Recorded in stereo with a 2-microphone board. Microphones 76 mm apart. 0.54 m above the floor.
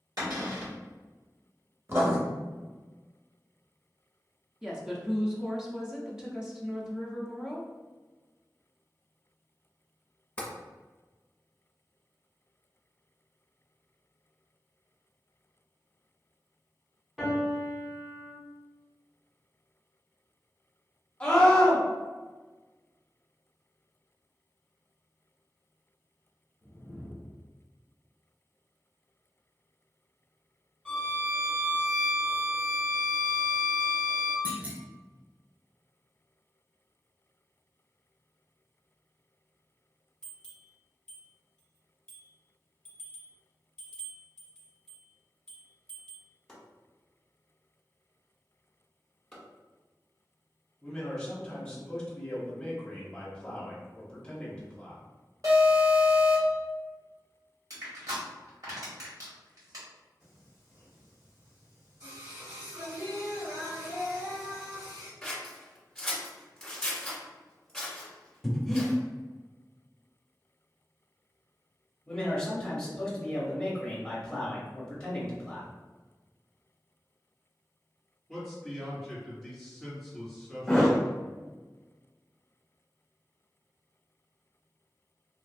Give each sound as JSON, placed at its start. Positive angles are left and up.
{"t": 0.2, "sound": "a cupboard door", "side_deg": -55, "distance_m": 1.8}
{"t": 1.9, "sound": "writing", "side_deg": -35, "distance_m": 0.7}
{"t": 4.6, "sound": "a woman speaking", "side_deg": -10, "distance_m": 0.6}
{"t": 10.4, "sound": "tapping", "side_deg": 15, "distance_m": 1.0}
{"t": 17.2, "sound": "a piano", "side_deg": -5, "distance_m": 1.4}
{"t": 21.2, "sound": "a scream", "side_deg": 15, "distance_m": 1.1}
{"t": 26.6, "sound": "a whoosh", "side_deg": -35, "distance_m": 1.5}
{"t": 30.9, "sound": "a violin", "side_deg": -10, "distance_m": 1.6}
{"t": 34.5, "sound": "a clunk", "side_deg": -20, "distance_m": 0.7}
{"t": 40.2, "sound": "a bell", "side_deg": 10, "distance_m": 1.2}
{"t": 46.5, "sound": "chopping", "side_deg": 5, "distance_m": 1.4}
{"t": 50.8, "sound": "a man speaking", "side_deg": 10, "distance_m": 1.1}
{"t": 55.4, "sound": "an alarm", "side_deg": -50, "distance_m": 1.2}
{"t": 57.7, "sound": "crushing", "side_deg": -50, "distance_m": 1.8}
{"t": 60.2, "sound": "singing", "side_deg": -50, "distance_m": 1.6}
{"t": 65.2, "sound": "scissors", "side_deg": 5, "distance_m": 1.4}
{"t": 68.4, "sound": "breathing", "side_deg": 0, "distance_m": 0.5}
{"t": 72.1, "sound": "a man speaking", "side_deg": 10, "distance_m": 0.9}
{"t": 78.3, "sound": "a man speaking", "side_deg": 5, "distance_m": 1.5}
{"t": 80.7, "sound": "a thud", "side_deg": 5, "distance_m": 1.5}